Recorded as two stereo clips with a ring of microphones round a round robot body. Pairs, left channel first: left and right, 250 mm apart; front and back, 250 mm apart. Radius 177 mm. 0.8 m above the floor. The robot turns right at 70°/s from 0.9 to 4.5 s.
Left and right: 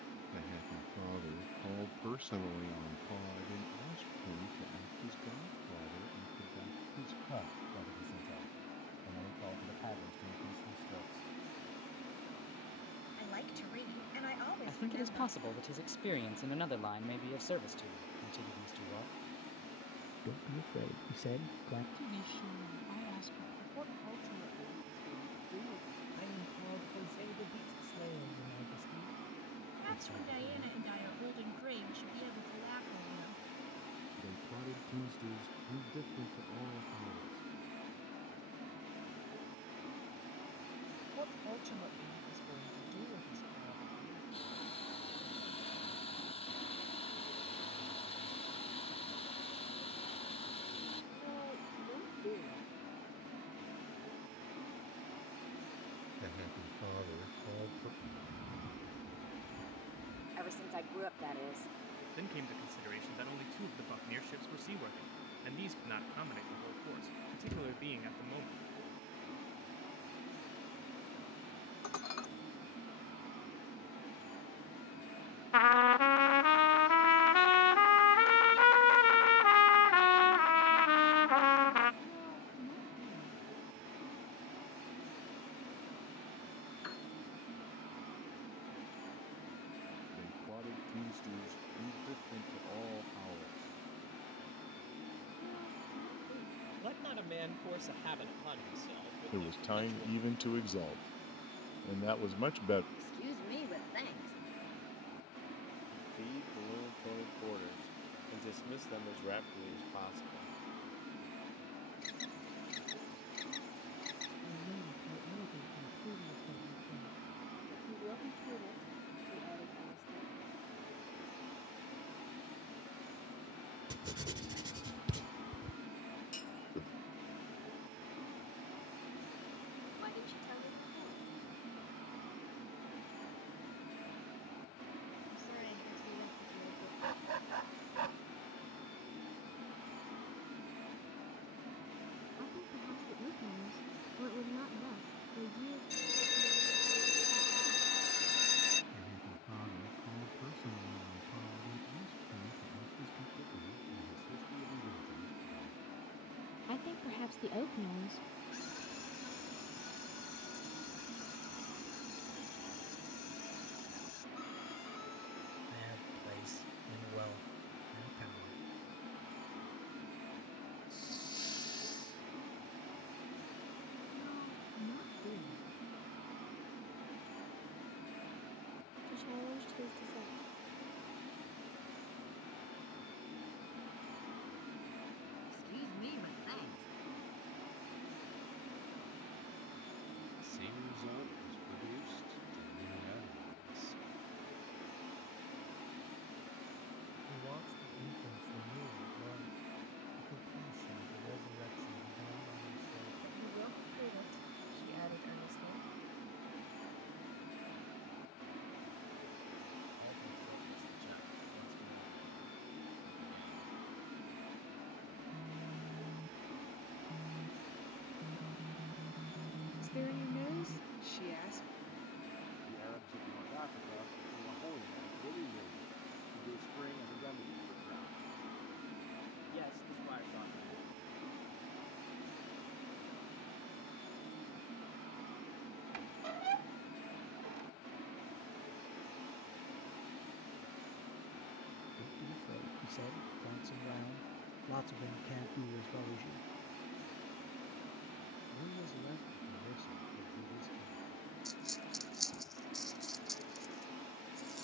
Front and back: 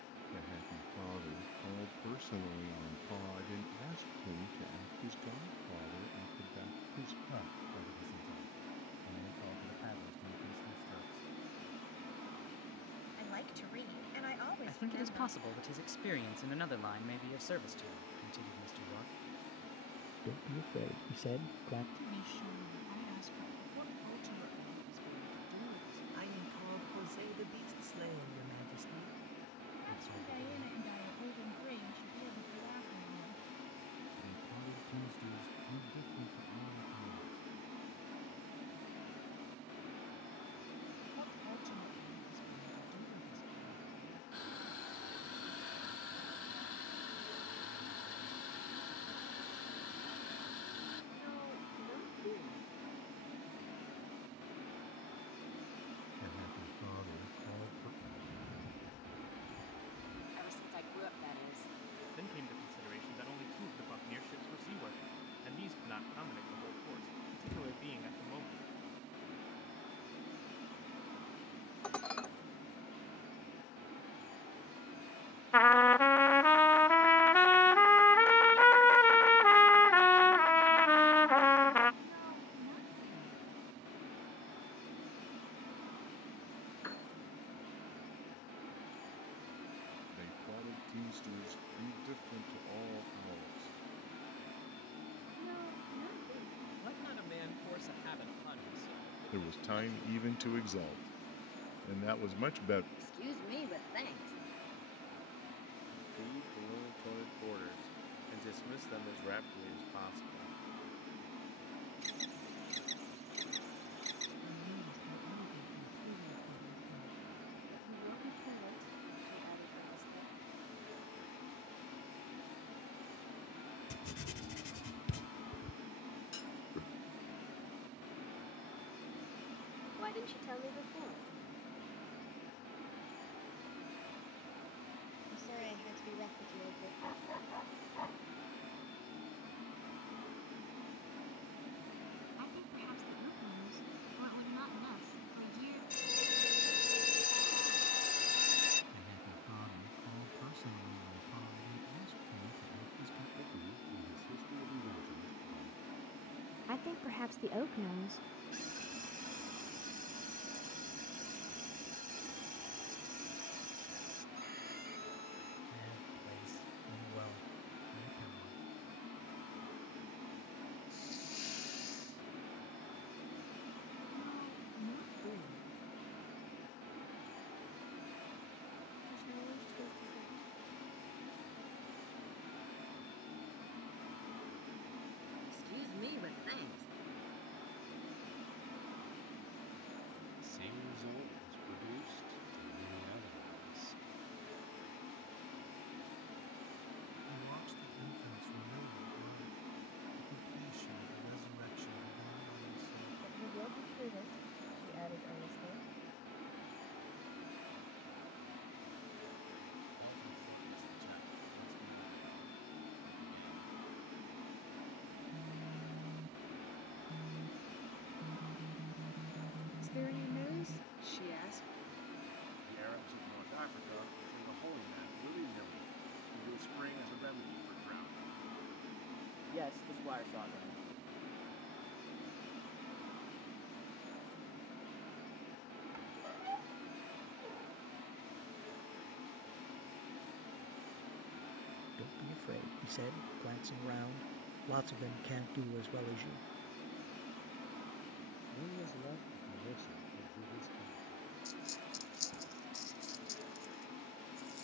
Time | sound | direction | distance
0.3 | a man speaking | 100° right | ?
7.3 | a man speaking | 20° left | ?
13.2 | a woman speaking | 45° left | ?
14.7 | a man speaking | 25° left | ?
20.2 | a man speaking | 55° left | ?
21.9 | a woman speaking | 20° left | ?
23.8 | a woman speaking | 170° right | ?
26.1 | a man speaking | 160° left | ?
29.7 | a woman speaking | 65° right | ?
34.2 | a man speaking | 20° right | ?
41.2 | a woman speaking | 30° right | ?
44.3 | crushing | 25° left | ?
51.1 | a woman speaking | 35° left | ?
56.2 | a man speaking | 50° right | ?
58.0 | footsteps | 50° left | ?
60.4 | a woman speaking | 10° right | ?
62.2 | a man speaking | 90° right | ?
67.5 | a thud | 45° right | ?
71.8 | dishes clattering | 85° left | ?
75.5 | a trumpet | 85° left | ?
82.0 | a woman speaking | 170° left | ?
86.8 | a piano | 80° left | ?
90.1 | a man speaking | 165° right | ?
95.4 | a woman speaking | 140° left | ?
96.8 | a man speaking | 40° right | ?
99.3 | a man speaking | 25° left | ?
102.9 | a woman speaking | 50° left | ?
105.9 | a man speaking | 35° left | ?
112.0 | an alarm | 130° left | ?
114.4 | a woman speaking | 175° left | ?
117.7 | a woman speaking | straight behind | ?
123.9 | writing | 20° right | ?
126.3 | a clunk | 35° left | ?
130.0 | a woman speaking | 85° left | ?
135.3 | a woman speaking | 60° left | ?
137.0 | a dog barking | 85° right | ?
142.4 | a woman speaking | 170° right | ?
145.9 | a bell | 50° left | ?
148.9 | a man speaking | straight behind | ?
153.4 | a man speaking | 145° left | ?
156.7 | a woman speaking | 115° left | ?
158.5 | a scream | 125° left | ?
164.3 | a violin | 130° left | ?
165.7 | a man speaking | 55° right | ?
170.9 | a hiss | 15° left | ?
174.1 | a woman speaking | 45° left | ?
179.1 | a woman speaking | 30° right | ?
185.4 | a woman speaking | 140° left | ?
190.4 | a man speaking | 140° right | ?
197.3 | a man speaking | 170° right | ?
203.2 | a woman speaking | 90° right | ?
210.0 | a man speaking | 140° right | ?
215.1 | a phone buzzing | 165° right | ?
219.8 | a woman speaking | 40° left | ?
222.7 | a man speaking | 165° left | ?
229.5 | a man speaking | 100° left | ?
235.9 | a squeak | 100° right | ?
242.0 | a man speaking | 145° left | ?
248.5 | a man speaking | 60° left | ?
251.4 | a dropped coin | straight ahead | ?